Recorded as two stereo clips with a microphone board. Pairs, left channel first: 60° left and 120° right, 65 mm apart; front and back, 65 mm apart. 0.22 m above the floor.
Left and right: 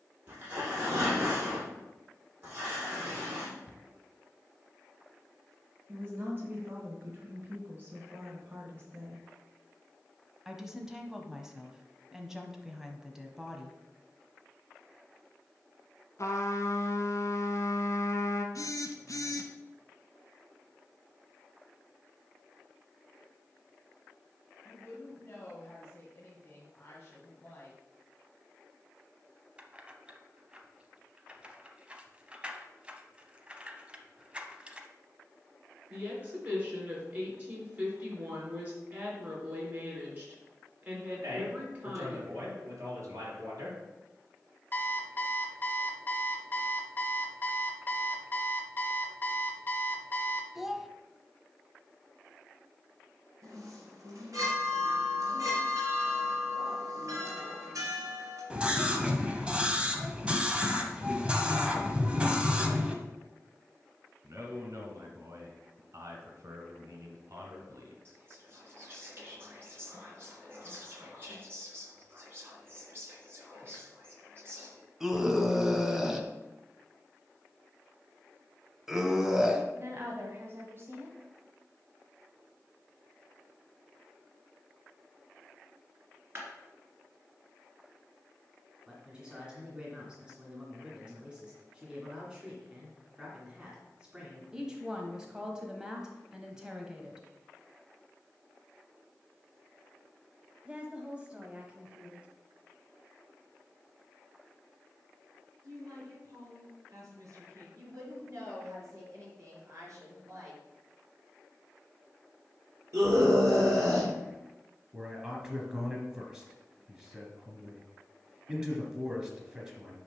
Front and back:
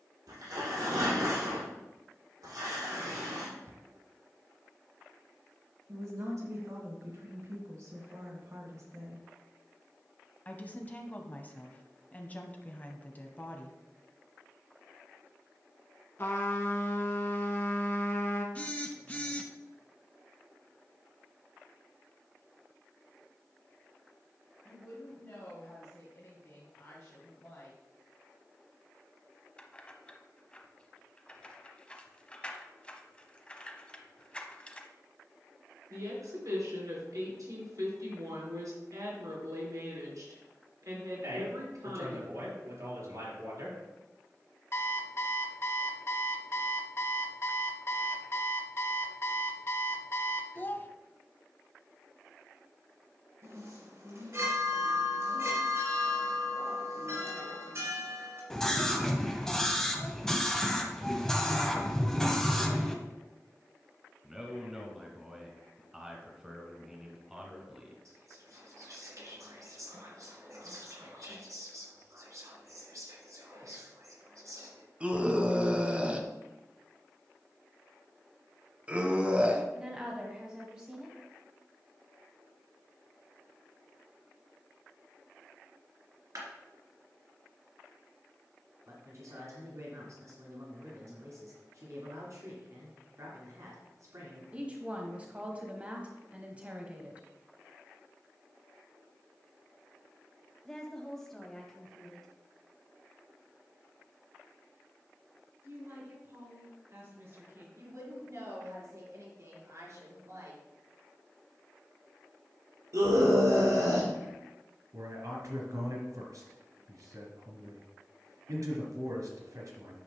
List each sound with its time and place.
0.3 s tearing paper: 170° right, 4 m
3.7 s a cupboard door: 175° left, 0.8 m
5.9 s a woman speaking: 165° right, 2.5 m
10.4 s a woman speaking: 40° right, 1.2 m
16.2 s a trumpet: 45° left, 1.2 m
18.6 s a phone buzzing: 65° left, 1.0 m
24.6 s a woman speaking: 15° left, 1.7 m
29.6 s keys jangling: 60° right, 0.8 m
35.9 s a woman speaking: 175° right, 3.5 m
41.2 s a man speaking: 150° right, 3.5 m
44.7 s an alarm clock: 20° left, 0.9 m
50.5 s a child speaking: 35° right, 0.7 m
53.4 s a chime: 145° right, 3.5 m
58.5 s a scream: 70° right, 1.3 m
64.2 s a man speaking: 95° right, 2 m
68.0 s whispering: 165° right, 3 m
75.0 s a scream: 170° left, 1.1 m
79.7 s a woman speaking: 115° right, 1.2 m
86.3 s a clap: 170° right, 2.5 m
88.9 s a man speaking: 170° left, 2 m
94.5 s a woman speaking: straight behind, 1.1 m
100.7 s a woman speaking: 70° right, 1.0 m
105.6 s a woman speaking: 140° right, 3.5 m
107.8 s a woman speaking: 150° right, 3.5 m
112.9 s a scream: 150° right, 4.5 m
114.9 s a man speaking: 165° left, 2.5 m